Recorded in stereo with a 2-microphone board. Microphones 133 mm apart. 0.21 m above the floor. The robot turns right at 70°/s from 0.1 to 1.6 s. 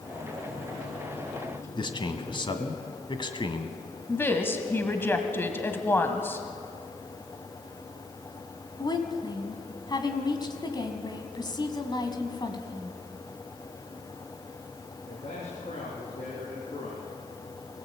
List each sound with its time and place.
0.4 s a microwave: 75° left, 4 m; by 2.8 s 160° left, 4 m
1.8 s a man speaking: 40° left (ahead or behind), 1.5 m
4.1 s a woman speaking: 15° left (ahead or behind), 1.4 m
8.8 s a woman speaking: 35° left (ahead or behind), 1.9 m
15.0 s a man speaking: 55° left (ahead or behind), 8 m